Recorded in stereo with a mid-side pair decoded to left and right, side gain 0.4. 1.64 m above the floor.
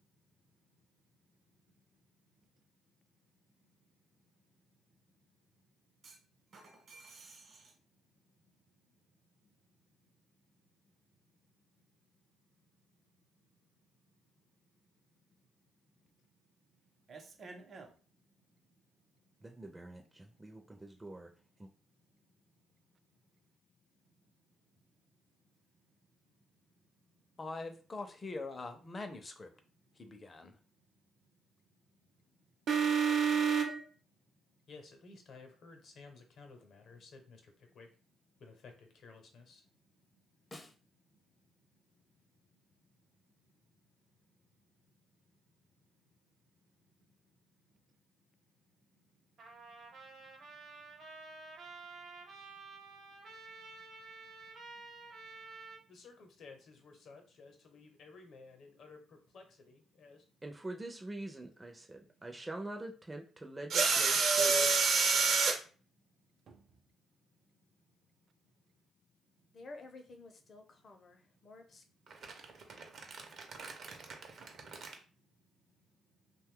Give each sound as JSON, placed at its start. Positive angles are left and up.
{"t": 6.0, "sound": "a clunk", "azimuth_deg": -55, "distance_m": 1.1}
{"t": 17.1, "sound": "a man speaking", "azimuth_deg": -45, "distance_m": 0.9}
{"t": 19.4, "sound": "a man speaking", "azimuth_deg": -15, "distance_m": 0.5}
{"t": 27.4, "sound": "a man speaking", "azimuth_deg": 35, "distance_m": 0.6}
{"t": 32.7, "sound": "an alarm", "azimuth_deg": -60, "distance_m": 0.8}
{"t": 34.7, "sound": "a man speaking", "azimuth_deg": 65, "distance_m": 0.9}
{"t": 40.5, "sound": "a snare drum", "azimuth_deg": 30, "distance_m": 0.6}
{"t": 49.4, "sound": "a trumpet", "azimuth_deg": -65, "distance_m": 1.0}
{"t": 55.9, "sound": "a man speaking", "azimuth_deg": 65, "distance_m": 0.8}
{"t": 60.4, "sound": "a woman speaking", "azimuth_deg": -15, "distance_m": 0.5}
{"t": 63.7, "sound": "a drill", "azimuth_deg": -70, "distance_m": 0.9}
{"t": 66.5, "sound": "a cupboard door", "azimuth_deg": -65, "distance_m": 0.6}
{"t": 69.5, "sound": "a woman speaking", "azimuth_deg": 50, "distance_m": 0.7}
{"t": 72.1, "sound": "crumpling", "azimuth_deg": -55, "distance_m": 0.7}